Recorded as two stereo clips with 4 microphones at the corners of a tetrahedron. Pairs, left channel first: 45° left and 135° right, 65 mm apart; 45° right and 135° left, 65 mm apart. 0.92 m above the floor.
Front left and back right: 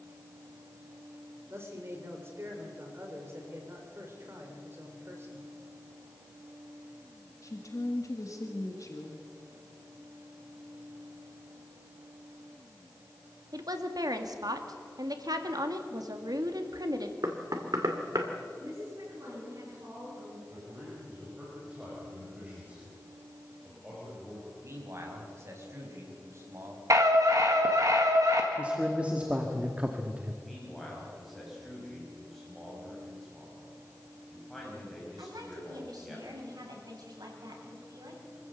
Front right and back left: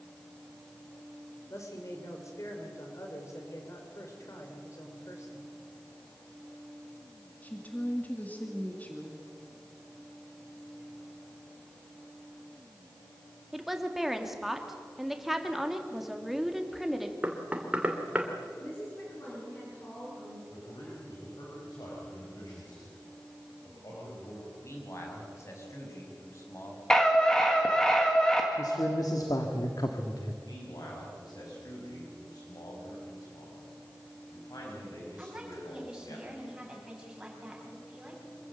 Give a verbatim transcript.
Thus he made no experiment on others that he had not first tried on his own person. She turned to the signature. It was a barren spot, and the cabin on it was a rude and primitive. Missus McLean had called on the grief was a perfect size of inefficiency. Meanwhile, says Scrooge, who was small. Mister and Missus Barton accompanied him. Meanwhile, says Scrooge, who was smaller and smaller. And finally they I'd like to be a missionary and have adventures like that in the fjord.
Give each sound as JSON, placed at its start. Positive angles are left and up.
{"t": 1.5, "sound": "a man speaking", "azimuth_deg": -85, "distance_m": 4.0}
{"t": 7.4, "sound": "a woman speaking", "azimuth_deg": 20, "distance_m": 1.8}
{"t": 13.5, "sound": "a woman speaking", "azimuth_deg": -140, "distance_m": 1.9}
{"t": 17.2, "sound": "knocking", "azimuth_deg": -155, "distance_m": 2.0}
{"t": 18.6, "sound": "a woman speaking", "azimuth_deg": -90, "distance_m": 8.5}
{"t": 20.5, "sound": "a man speaking", "azimuth_deg": -65, "distance_m": 5.5}
{"t": 24.6, "sound": "a man speaking", "azimuth_deg": -90, "distance_m": 5.0}
{"t": 26.9, "sound": "a scream", "azimuth_deg": -125, "distance_m": 1.6}
{"t": 28.6, "sound": "a man speaking", "azimuth_deg": -60, "distance_m": 1.4}
{"t": 30.4, "sound": "a man speaking", "azimuth_deg": -45, "distance_m": 5.5}
{"t": 35.2, "sound": "a woman speaking", "azimuth_deg": -145, "distance_m": 6.0}